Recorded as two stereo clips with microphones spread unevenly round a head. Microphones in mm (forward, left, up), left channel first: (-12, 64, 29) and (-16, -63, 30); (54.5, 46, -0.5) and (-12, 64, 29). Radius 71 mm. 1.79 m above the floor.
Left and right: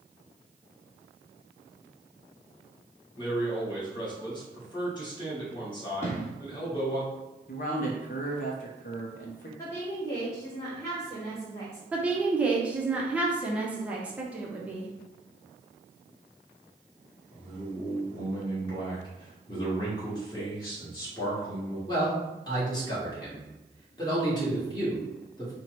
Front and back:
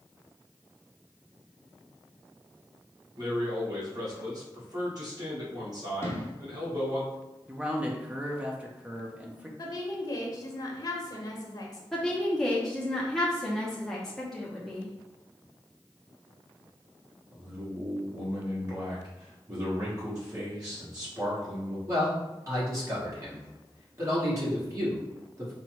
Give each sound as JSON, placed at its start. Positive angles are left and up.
{"t": 3.2, "sound": "a man speaking", "azimuth_deg": 145, "distance_m": 2.0}
{"t": 6.0, "sound": "an explosion", "azimuth_deg": 35, "distance_m": 1.3}
{"t": 7.5, "sound": "a man speaking", "azimuth_deg": 105, "distance_m": 0.6}
{"t": 9.6, "sound": "a woman speaking", "azimuth_deg": 20, "distance_m": 1.2}
{"t": 11.9, "sound": "a woman speaking", "azimuth_deg": -160, "distance_m": 0.7}
{"t": 17.3, "sound": "a man speaking", "azimuth_deg": 145, "distance_m": 1.7}
{"t": 21.9, "sound": "a man speaking", "azimuth_deg": 145, "distance_m": 1.7}